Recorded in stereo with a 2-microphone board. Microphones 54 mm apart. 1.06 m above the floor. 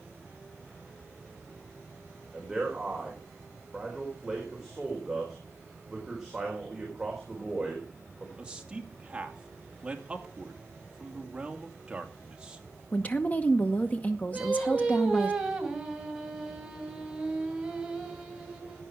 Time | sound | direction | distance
2.3 | a man speaking | 10° right (ahead or behind) | 4.5 m
8.4 | a man speaking | 15° right (ahead or behind) | 2.5 m
12.9 | a woman speaking | 30° left (ahead or behind) | 0.9 m
14.3 | singing | 10° right (ahead or behind) | 4 m